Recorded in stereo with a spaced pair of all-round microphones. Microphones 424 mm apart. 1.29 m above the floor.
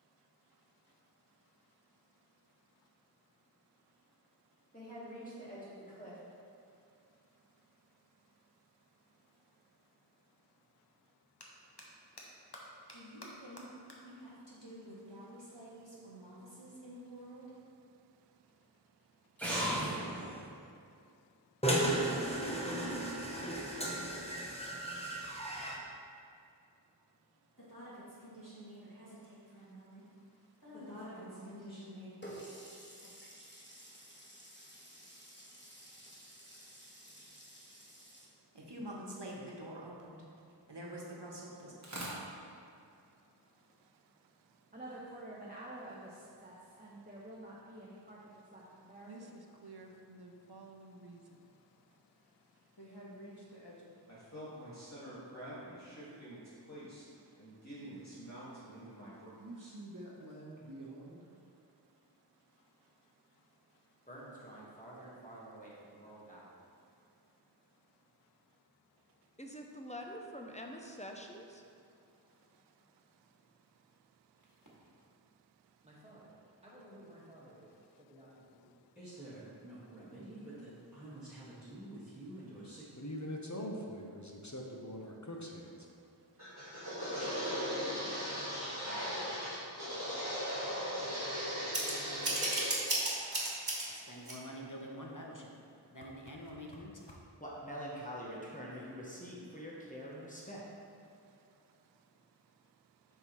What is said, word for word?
They had reached the edge of the cliff. Do you think we have to do with galley slaves or novices in the world? The thought of its condition made her hesitate for a moment. Oh, the thought of its condition made her A few moments later, the door opened, and there was the rustle of the Another quarter of an hour of this success, and there will not be any particles left in there. This is clear for the following reason. They had reached the edge of it. I felt my center of gravity shifting its place and getting this mountain into my grip. You see that land beyond? Birds flying farther and farther away from the world now. Is it the letter from Emma Sessions? My father. I will leave my father for the doctor. Is there no remedy but that I must have to do with you and your sick? But even its own flavor is acceptable in our cook's hands. Spend more money building one battleship than in the annual meetings. What melancholy return have you received for your care and respect?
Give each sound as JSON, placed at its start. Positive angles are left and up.
{"t": 4.7, "sound": "a woman speaking", "side_deg": 20, "distance_m": 2.0}
{"t": 11.4, "sound": "a clap", "side_deg": 65, "distance_m": 0.9}
{"t": 12.9, "sound": "a woman speaking", "side_deg": 85, "distance_m": 1.8}
{"t": 19.4, "sound": "an explosion", "side_deg": 5, "distance_m": 2.0}
{"t": 21.6, "sound": "a drill", "side_deg": 15, "distance_m": 0.8}
{"t": 27.6, "sound": "a woman speaking", "side_deg": 50, "distance_m": 2.5}
{"t": 30.7, "sound": "a woman speaking", "side_deg": 20, "distance_m": 1.6}
{"t": 32.2, "sound": "a running tap", "side_deg": 25, "distance_m": 1.0}
{"t": 38.5, "sound": "a woman speaking", "side_deg": -75, "distance_m": 1.2}
{"t": 41.8, "sound": "tearing paper", "side_deg": -40, "distance_m": 1.3}
{"t": 44.7, "sound": "a woman speaking", "side_deg": -20, "distance_m": 0.8}
{"t": 49.0, "sound": "a woman speaking", "side_deg": -60, "distance_m": 0.7}
{"t": 52.8, "sound": "a woman speaking", "side_deg": 70, "distance_m": 0.9}
{"t": 54.1, "sound": "a man speaking", "side_deg": 40, "distance_m": 2.5}
{"t": 59.4, "sound": "a man speaking", "side_deg": -45, "distance_m": 0.9}
{"t": 64.1, "sound": "a man speaking", "side_deg": 20, "distance_m": 1.6}
{"t": 69.4, "sound": "a woman speaking", "side_deg": 15, "distance_m": 0.6}
{"t": 74.4, "sound": "a crack", "side_deg": -45, "distance_m": 1.4}
{"t": 75.8, "sound": "a man speaking", "side_deg": -15, "distance_m": 1.7}
{"t": 79.0, "sound": "a woman speaking", "side_deg": 0, "distance_m": 1.7}
{"t": 83.0, "sound": "a man speaking", "side_deg": 40, "distance_m": 0.8}
{"t": 86.4, "sound": "a drill", "side_deg": 60, "distance_m": 2.5}
{"t": 91.7, "sound": "scissors", "side_deg": -60, "distance_m": 1.4}
{"t": 93.9, "sound": "a man speaking", "side_deg": 45, "distance_m": 0.8}
{"t": 96.0, "sound": "a whoosh", "side_deg": 85, "distance_m": 0.8}
{"t": 97.4, "sound": "a man speaking", "side_deg": 20, "distance_m": 0.9}